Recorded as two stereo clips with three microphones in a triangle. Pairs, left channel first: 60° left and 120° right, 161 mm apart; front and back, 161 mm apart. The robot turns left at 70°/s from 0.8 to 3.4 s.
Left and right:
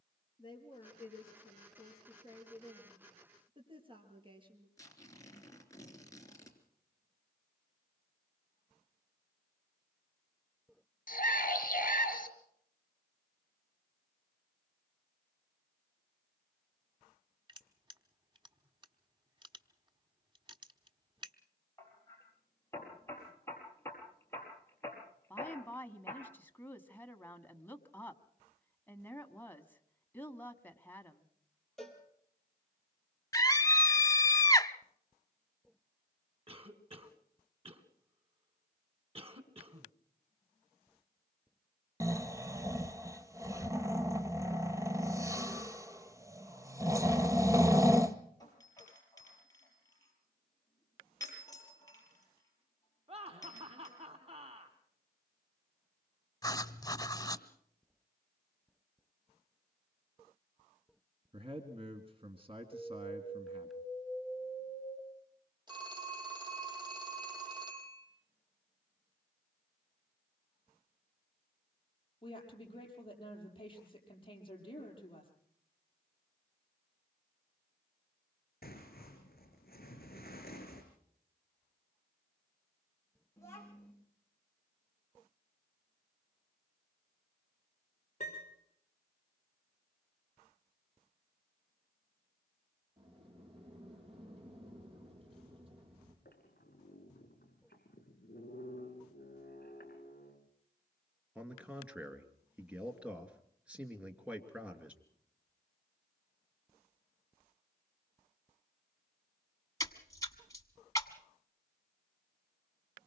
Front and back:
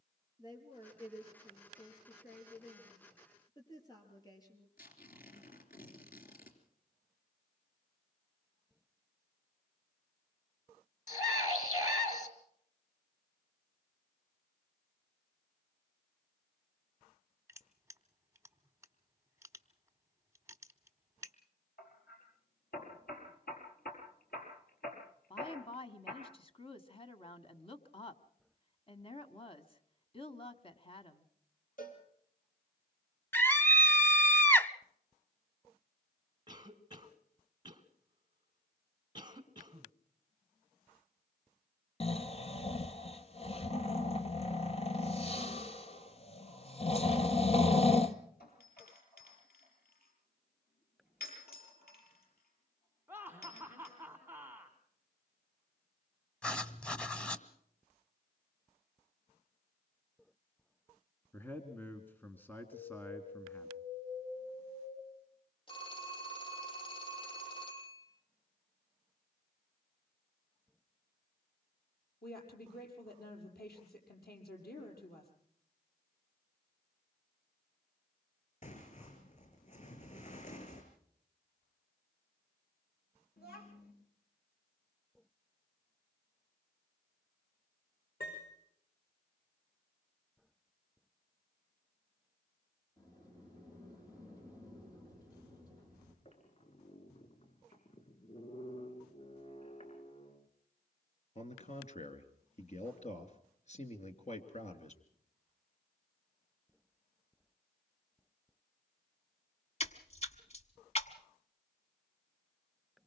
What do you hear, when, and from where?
0.4 s a woman speaking: 120° left, 4.5 m; by 4.7 s 65° right, 4.5 m
4.8 s tearing paper: 10° right, 3.5 m
11.1 s a scream: 35° left, 4 m
17.5 s crushing: 130° right, 1.1 m
21.8 s hammering: 15° right, 5 m
25.3 s a woman speaking: 10° right, 1.3 m
31.8 s a cowbell: 30° right, 3.5 m
33.3 s a scream: 50° left, 1.0 m
36.5 s a cough: 135° right, 1.8 m
42.0 s snoring: 50° right, 1.3 m
48.4 s a doorbell: 10° right, 7.5 m
53.1 s laughter: 115° right, 1.9 m
56.4 s writing: 70° left, 1.1 m
61.3 s a man speaking: 75° right, 1.8 m
62.7 s an alarm: 15° right, 8 m
65.7 s a phone ringing: 60° right, 5.5 m
72.2 s a woman speaking: 5° left, 6 m
78.6 s tearing paper: 40° left, 6.5 m
83.4 s a child speaking: 15° right, 7.5 m
88.2 s a piano: 15° left, 6.5 m
93.0 s a sliding door: 65° right, 6.5 m
96.2 s a squeak: 45° left, 3.5 m
101.3 s a man speaking: 40° right, 2.5 m
109.8 s a splash: straight ahead, 1.5 m